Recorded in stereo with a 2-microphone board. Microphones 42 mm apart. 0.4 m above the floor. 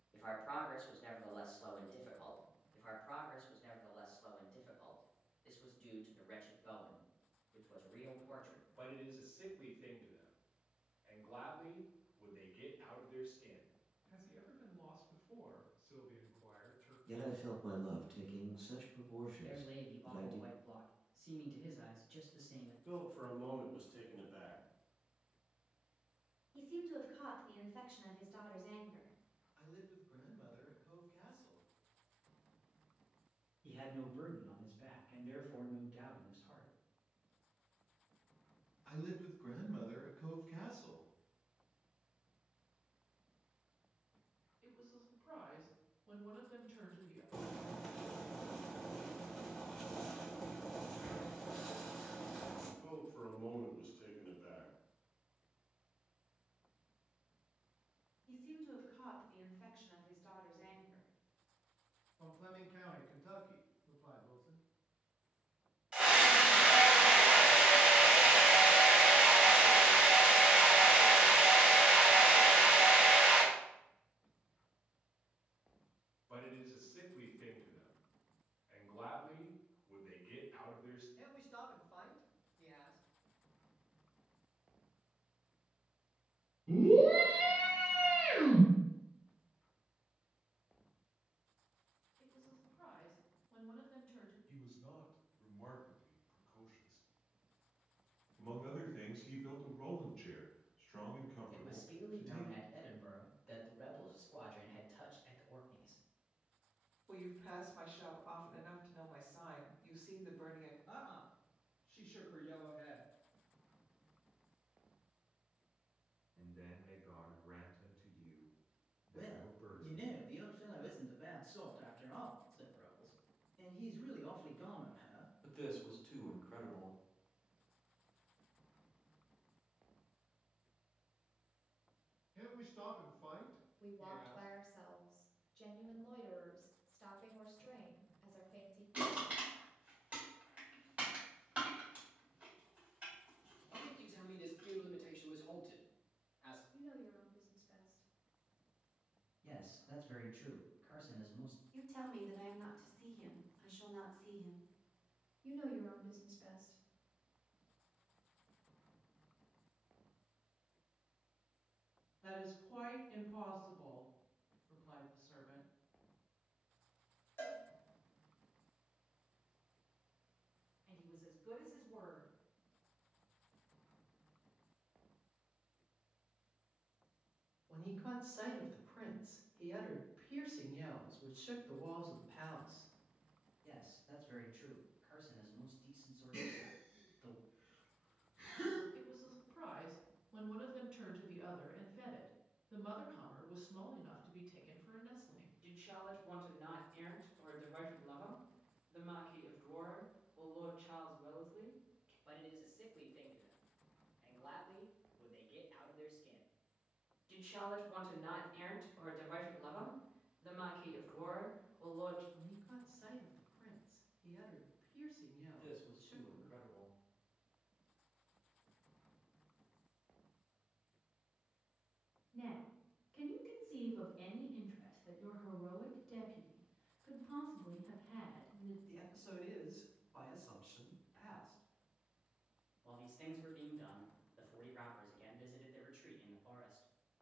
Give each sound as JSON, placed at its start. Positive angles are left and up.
{"t": 0.1, "sound": "a man speaking", "side_deg": 15, "distance_m": 0.8}
{"t": 2.7, "sound": "a man speaking", "side_deg": 15, "distance_m": 1.7}
{"t": 8.8, "sound": "a man speaking", "side_deg": -30, "distance_m": 1.7}
{"t": 14.1, "sound": "a man speaking", "side_deg": -25, "distance_m": 1.0}
{"t": 17.1, "sound": "a man speaking", "side_deg": -10, "distance_m": 0.8}
{"t": 19.4, "sound": "a man speaking", "side_deg": 0, "distance_m": 1.2}
{"t": 22.9, "sound": "a man speaking", "side_deg": -25, "distance_m": 0.8}
{"t": 26.5, "sound": "a woman speaking", "side_deg": -30, "distance_m": 1.5}
{"t": 29.6, "sound": "a man speaking", "side_deg": -25, "distance_m": 1.5}
{"t": 33.6, "sound": "a man speaking", "side_deg": -25, "distance_m": 1.6}
{"t": 38.9, "sound": "a man speaking", "side_deg": 10, "distance_m": 0.8}
{"t": 44.6, "sound": "a woman speaking", "side_deg": -35, "distance_m": 1.8}
{"t": 47.3, "sound": "boiling", "side_deg": 5, "distance_m": 0.6}
{"t": 52.8, "sound": "a man speaking", "side_deg": 25, "distance_m": 0.9}
{"t": 58.3, "sound": "a woman speaking", "side_deg": 10, "distance_m": 1.4}
{"t": 62.2, "sound": "a man speaking", "side_deg": 0, "distance_m": 1.1}
{"t": 65.9, "sound": "a scream", "side_deg": -30, "distance_m": 1.4}
{"t": 76.3, "sound": "a man speaking", "side_deg": -15, "distance_m": 1.7}
{"t": 81.2, "sound": "a man speaking", "side_deg": 20, "distance_m": 1.1}
{"t": 86.7, "sound": "a scream", "side_deg": 15, "distance_m": 1.5}
{"t": 92.2, "sound": "a woman speaking", "side_deg": 25, "distance_m": 1.2}
{"t": 94.5, "sound": "a man speaking", "side_deg": 10, "distance_m": 1.4}
{"t": 98.4, "sound": "a man speaking", "side_deg": 10, "distance_m": 1.0}
{"t": 101.5, "sound": "a man speaking", "side_deg": -5, "distance_m": 1.4}
{"t": 107.1, "sound": "a woman speaking", "side_deg": -35, "distance_m": 1.7}
{"t": 110.9, "sound": "a woman speaking", "side_deg": 15, "distance_m": 0.8}
{"t": 116.3, "sound": "a man speaking", "side_deg": 15, "distance_m": 1.8}
{"t": 119.1, "sound": "a man speaking", "side_deg": 15, "distance_m": 1.2}
{"t": 125.4, "sound": "a man speaking", "side_deg": 15, "distance_m": 0.8}
{"t": 132.3, "sound": "a man speaking", "side_deg": 0, "distance_m": 1.0}
{"t": 133.8, "sound": "a woman speaking", "side_deg": 15, "distance_m": 0.9}
{"t": 138.9, "sound": "crushing", "side_deg": -35, "distance_m": 1.3}
{"t": 143.7, "sound": "a man speaking", "side_deg": 30, "distance_m": 1.2}
{"t": 146.7, "sound": "a woman speaking", "side_deg": -25, "distance_m": 1.6}
{"t": 149.4, "sound": "a man speaking", "side_deg": -45, "distance_m": 1.6}
{"t": 151.7, "sound": "a woman speaking", "side_deg": 0, "distance_m": 1.6}
{"t": 155.4, "sound": "a woman speaking", "side_deg": -25, "distance_m": 0.9}
{"t": 162.2, "sound": "a woman speaking", "side_deg": 25, "distance_m": 1.4}
{"t": 167.4, "sound": "a cowbell", "side_deg": 60, "distance_m": 0.6}
{"t": 170.9, "sound": "a woman speaking", "side_deg": -40, "distance_m": 1.8}
{"t": 177.7, "sound": "a woman speaking", "side_deg": -35, "distance_m": 1.3}
{"t": 183.6, "sound": "a man speaking", "side_deg": -35, "distance_m": 1.3}
{"t": 186.3, "sound": "a gasp", "side_deg": -25, "distance_m": 1.6}
{"t": 188.9, "sound": "a woman speaking", "side_deg": -25, "distance_m": 1.6}
{"t": 195.6, "sound": "a woman speaking", "side_deg": -35, "distance_m": 1.0}
{"t": 202.2, "sound": "a man speaking", "side_deg": -25, "distance_m": 0.9}
{"t": 207.3, "sound": "a woman speaking", "side_deg": -20, "distance_m": 1.5}
{"t": 212.3, "sound": "a woman speaking", "side_deg": -10, "distance_m": 1.0}
{"t": 215.5, "sound": "a man speaking", "side_deg": 20, "distance_m": 1.2}
{"t": 222.3, "sound": "a woman speaking", "side_deg": 0, "distance_m": 1.2}
{"t": 228.9, "sound": "a man speaking", "side_deg": 0, "distance_m": 1.7}
{"t": 232.8, "sound": "a man speaking", "side_deg": -20, "distance_m": 1.2}